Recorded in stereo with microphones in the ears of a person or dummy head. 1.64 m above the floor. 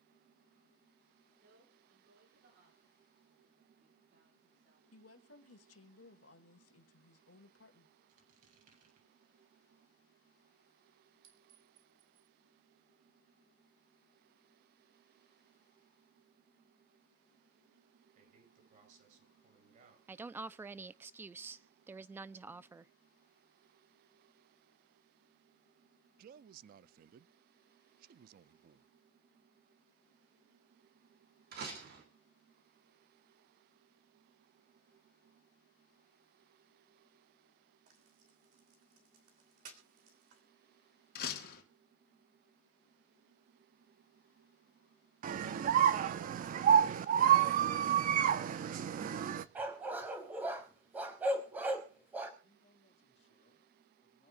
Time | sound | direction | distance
1.4 | a woman speaking | 55° right (ahead or behind) | 6.5 m
4.9 | a woman speaking | 80° left | 1.8 m
8.1 | a squeak | 45° right (ahead or behind) | 7.5 m
11.2 | a clink | 45° right (ahead or behind) | 1.6 m
18.1 | a man speaking | 40° right (ahead or behind) | 9.5 m
20.1 | a woman speaking | 15° right (ahead or behind) | 0.6 m
26.2 | a man speaking | 50° right (ahead or behind) | 0.5 m
31.5 | a door slam | 65° right (ahead or behind) | 3 m
37.9 | frying | 55° right (ahead or behind) | 3 m
41.1 | a door slam | 60° left (ahead or behind) | 2 m
45.2 | a scream | 55° right (ahead or behind) | 1.0 m
49.5 | a dog barking | 15° right (ahead or behind) | 3 m
52.4 | a man speaking | 45° left (ahead or behind) | 4 m